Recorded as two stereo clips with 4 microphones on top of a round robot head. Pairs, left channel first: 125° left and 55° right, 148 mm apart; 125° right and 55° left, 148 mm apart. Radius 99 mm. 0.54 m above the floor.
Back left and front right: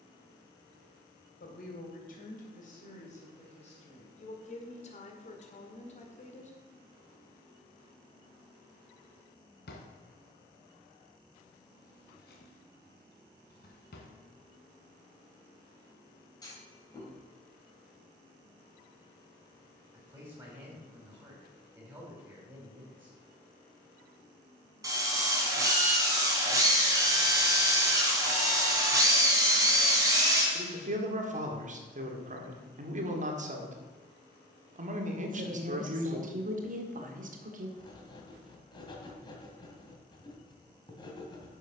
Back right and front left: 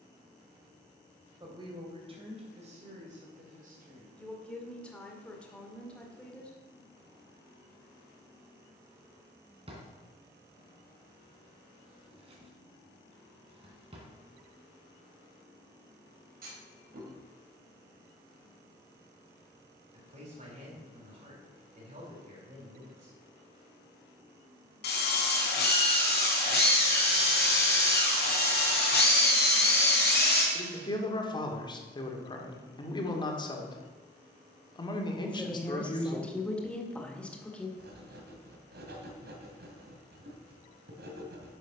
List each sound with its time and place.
1.4 s a woman speaking: 115° left, 3 m; by 4.1 s 80° left, 3.5 m
4.2 s a woman speaking: 155° left, 2 m
9.7 s a drawer: 110° left, 2 m
16.4 s a clunk: 60° left, 3.5 m
19.9 s a man speaking: 20° left, 4 m
24.8 s a drill: 125° right, 3 m
30.5 s a man speaking: 70° right, 1.9 m
35.2 s a woman speaking: 40° right, 1.8 m
37.8 s writing: 65° left, 1.9 m